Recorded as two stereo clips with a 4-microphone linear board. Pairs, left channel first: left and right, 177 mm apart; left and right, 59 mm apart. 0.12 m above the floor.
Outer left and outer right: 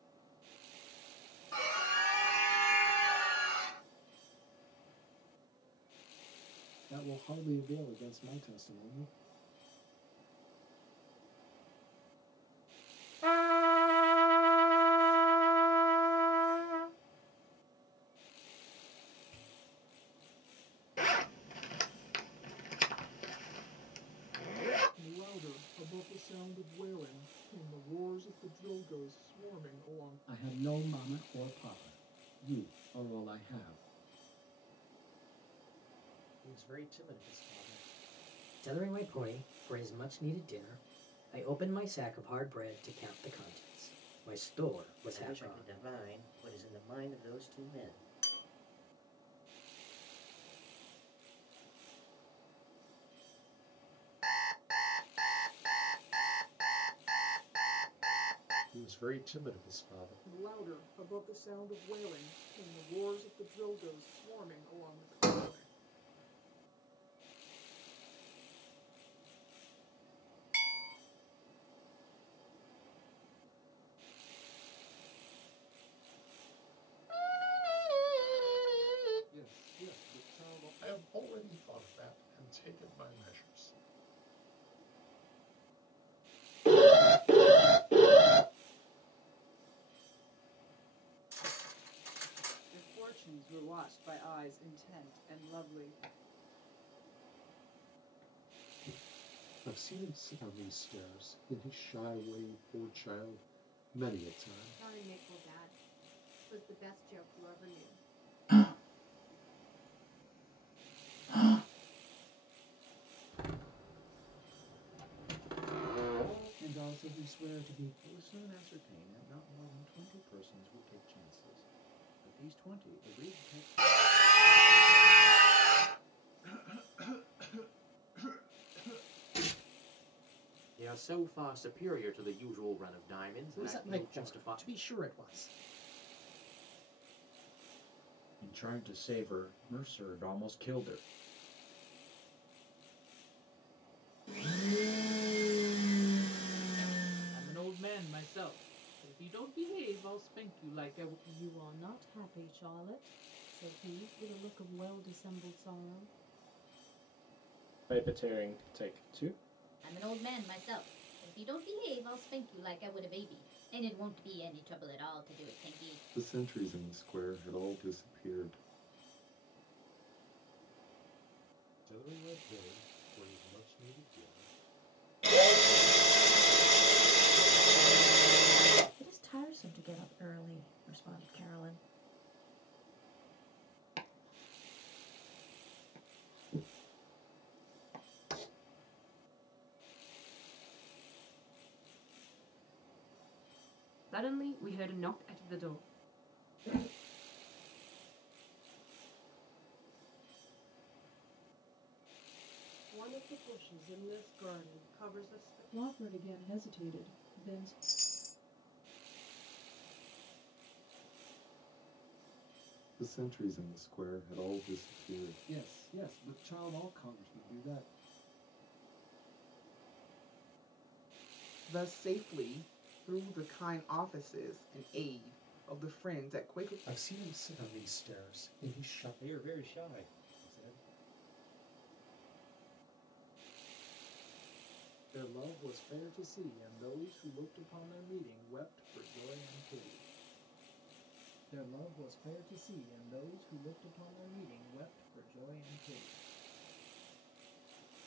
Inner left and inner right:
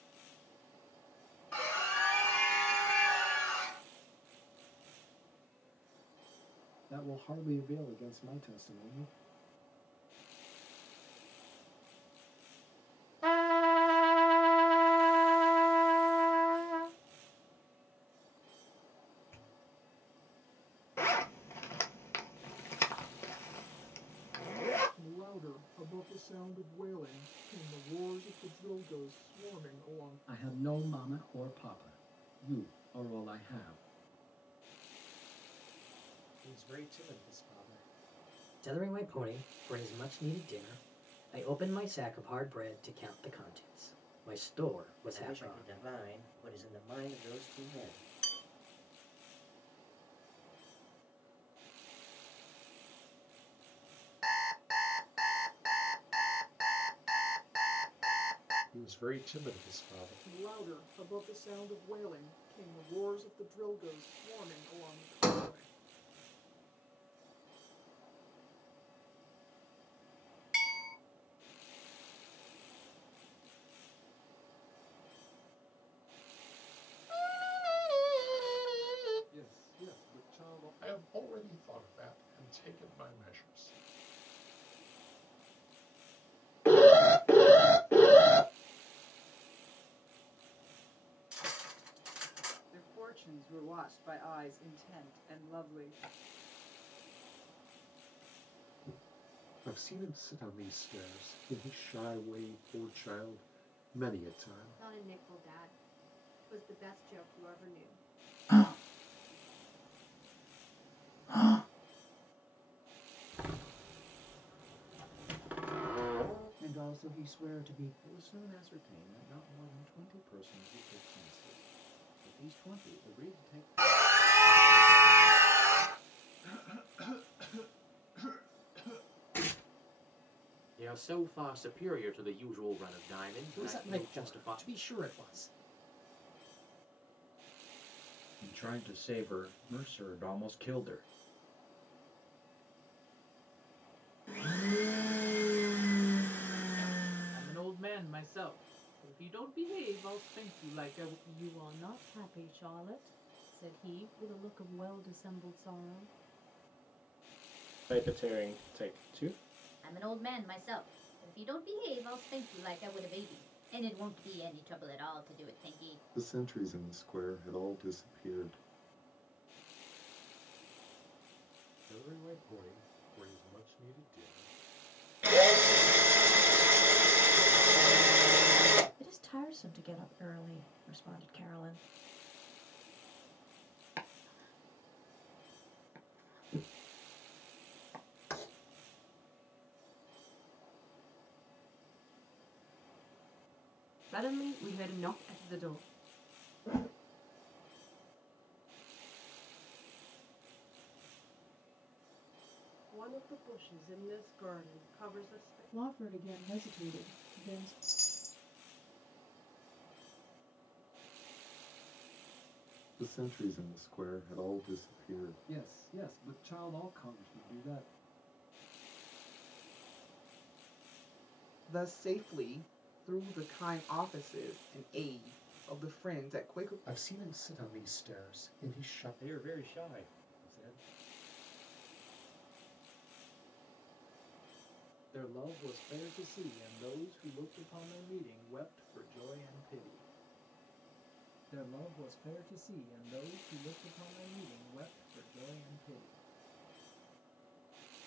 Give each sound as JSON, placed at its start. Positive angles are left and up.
{"t": 1.5, "sound": "a scream", "side_deg": 20, "distance_m": 1.5}
{"t": 6.9, "sound": "a man speaking", "side_deg": 25, "distance_m": 1.4}
{"t": 13.2, "sound": "a trumpet", "side_deg": 10, "distance_m": 1.2}
{"t": 19.3, "sound": "a pop", "side_deg": 45, "distance_m": 0.6}
{"t": 21.0, "sound": "a zipper", "side_deg": 50, "distance_m": 0.6}
{"t": 25.0, "sound": "a woman speaking", "side_deg": 20, "distance_m": 1.2}
{"t": 30.3, "sound": "a man speaking", "side_deg": 30, "distance_m": 1.2}
{"t": 36.4, "sound": "a man speaking", "side_deg": 10, "distance_m": 1.6}
{"t": 38.6, "sound": "a man speaking", "side_deg": -20, "distance_m": 1.2}
{"t": 45.1, "sound": "a man speaking", "side_deg": 5, "distance_m": 1.9}
{"t": 48.2, "sound": "a bell", "side_deg": 15, "distance_m": 0.7}
{"t": 54.2, "sound": "an alarm clock", "side_deg": -5, "distance_m": 0.8}
{"t": 58.7, "sound": "a man speaking", "side_deg": 0, "distance_m": 1.9}
{"t": 60.2, "sound": "a woman speaking", "side_deg": 10, "distance_m": 1.3}
{"t": 65.2, "sound": "a sliding door", "side_deg": -15, "distance_m": 1.5}
{"t": 70.5, "sound": "a bell", "side_deg": -10, "distance_m": 0.6}
{"t": 77.1, "sound": "singing", "side_deg": -10, "distance_m": 0.6}
{"t": 79.3, "sound": "a man speaking", "side_deg": -20, "distance_m": 1.5}
{"t": 80.8, "sound": "a man speaking", "side_deg": 20, "distance_m": 1.9}
{"t": 86.7, "sound": "an alarm", "side_deg": 40, "distance_m": 1.5}
{"t": 91.3, "sound": "cutlery clinking", "side_deg": -15, "distance_m": 1.0}
{"t": 92.7, "sound": "a woman speaking", "side_deg": -25, "distance_m": 1.2}
{"t": 96.0, "sound": "chopping", "side_deg": 30, "distance_m": 1.9}
{"t": 99.7, "sound": "a man speaking", "side_deg": 30, "distance_m": 1.8}
{"t": 104.8, "sound": "a woman speaking", "side_deg": -20, "distance_m": 1.4}
{"t": 108.5, "sound": "a gasp", "side_deg": 55, "distance_m": 1.3}
{"t": 113.3, "sound": "a door slam", "side_deg": -25, "distance_m": 0.9}
{"t": 116.6, "sound": "a woman speaking", "side_deg": -20, "distance_m": 1.5}
{"t": 118.0, "sound": "a man speaking", "side_deg": -5, "distance_m": 1.5}
{"t": 123.8, "sound": "a scream", "side_deg": -40, "distance_m": 1.5}
{"t": 126.4, "sound": "a cough", "side_deg": 10, "distance_m": 2.0}
{"t": 129.3, "sound": "tearing paper", "side_deg": 35, "distance_m": 0.9}
{"t": 130.8, "sound": "a man speaking", "side_deg": -15, "distance_m": 1.3}
{"t": 133.6, "sound": "a man speaking", "side_deg": 0, "distance_m": 1.1}
{"t": 138.4, "sound": "a man speaking", "side_deg": 25, "distance_m": 1.5}
{"t": 144.3, "sound": "a blender", "side_deg": 30, "distance_m": 0.7}
{"t": 147.3, "sound": "a woman speaking", "side_deg": -25, "distance_m": 1.1}
{"t": 151.2, "sound": "a woman speaking", "side_deg": -30, "distance_m": 1.1}
{"t": 157.9, "sound": "tearing paper", "side_deg": -25, "distance_m": 0.7}
{"t": 159.8, "sound": "a woman speaking", "side_deg": -30, "distance_m": 1.4}
{"t": 166.2, "sound": "a man speaking", "side_deg": 10, "distance_m": 1.3}
{"t": 171.9, "sound": "a man speaking", "side_deg": -30, "distance_m": 1.5}
{"t": 175.2, "sound": "a drill", "side_deg": -35, "distance_m": 0.9}
{"t": 179.0, "sound": "a woman speaking", "side_deg": 10, "distance_m": 1.1}
{"t": 184.0, "sound": "chopping", "side_deg": -40, "distance_m": 0.6}
{"t": 188.3, "sound": "writing", "side_deg": 40, "distance_m": 1.4}
{"t": 194.1, "sound": "a woman speaking", "side_deg": 0, "distance_m": 1.1}
{"t": 196.7, "sound": "a whoosh", "side_deg": 65, "distance_m": 1.1}
{"t": 202.9, "sound": "a woman speaking", "side_deg": -25, "distance_m": 1.2}
{"t": 205.7, "sound": "a woman speaking", "side_deg": 35, "distance_m": 1.8}
{"t": 207.8, "sound": "a chime", "side_deg": 55, "distance_m": 1.2}
{"t": 213.0, "sound": "a man speaking", "side_deg": 25, "distance_m": 1.3}
{"t": 215.5, "sound": "a man speaking", "side_deg": 25, "distance_m": 1.4}
{"t": 221.7, "sound": "a woman speaking", "side_deg": 5, "distance_m": 1.1}
{"t": 226.9, "sound": "a man speaking", "side_deg": 20, "distance_m": 1.6}
{"t": 229.2, "sound": "a man speaking", "side_deg": 30, "distance_m": 1.8}
{"t": 235.1, "sound": "a man speaking", "side_deg": 20, "distance_m": 1.6}
{"t": 241.5, "sound": "a man speaking", "side_deg": 40, "distance_m": 2.0}